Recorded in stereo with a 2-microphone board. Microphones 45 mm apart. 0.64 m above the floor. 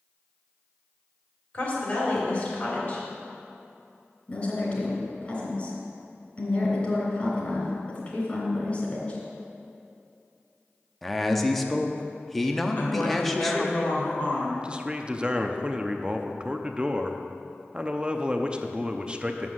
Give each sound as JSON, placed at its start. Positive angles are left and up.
{"t": 1.5, "sound": "a woman speaking", "side_deg": 40, "distance_m": 3.0}
{"t": 4.3, "sound": "a woman speaking", "side_deg": 30, "distance_m": 3.0}
{"t": 11.0, "sound": "a man speaking", "side_deg": 5, "distance_m": 0.7}
{"t": 12.8, "sound": "a woman speaking", "side_deg": 50, "distance_m": 2.5}
{"t": 14.6, "sound": "a man speaking", "side_deg": -20, "distance_m": 0.5}